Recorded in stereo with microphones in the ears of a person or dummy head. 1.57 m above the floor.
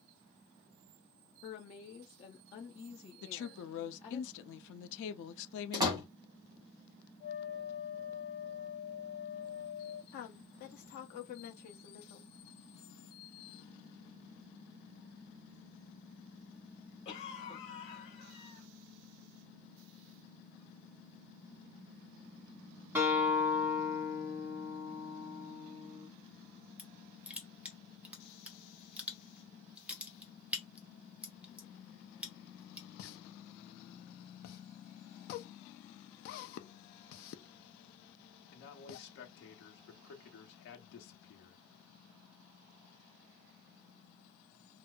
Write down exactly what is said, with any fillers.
Her amazed and uneasy The air trooper rose instantly from the table, exclaiming, Come, let us talk over matters a little. Spectators, but cricketers had disappeared.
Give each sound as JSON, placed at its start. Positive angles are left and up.
{"t": 1.4, "sound": "a woman speaking", "side_deg": 35, "distance_m": 0.8}
{"t": 3.2, "sound": "a woman speaking", "side_deg": 70, "distance_m": 0.6}
{"t": 5.7, "sound": "a door slam", "side_deg": -15, "distance_m": 0.9}
{"t": 7.2, "sound": "a flute", "side_deg": 35, "distance_m": 1.1}
{"t": 10.1, "sound": "a woman speaking", "side_deg": 50, "distance_m": 0.8}
{"t": 17.1, "sound": "a cough", "side_deg": 35, "distance_m": 2.0}
{"t": 22.9, "sound": "a guitar", "side_deg": -10, "distance_m": 1.1}
{"t": 26.8, "sound": "crushing", "side_deg": -10, "distance_m": 0.7}
{"t": 33.0, "sound": "a pop", "side_deg": 55, "distance_m": 0.5}
{"t": 38.5, "sound": "a man speaking", "side_deg": 65, "distance_m": 0.9}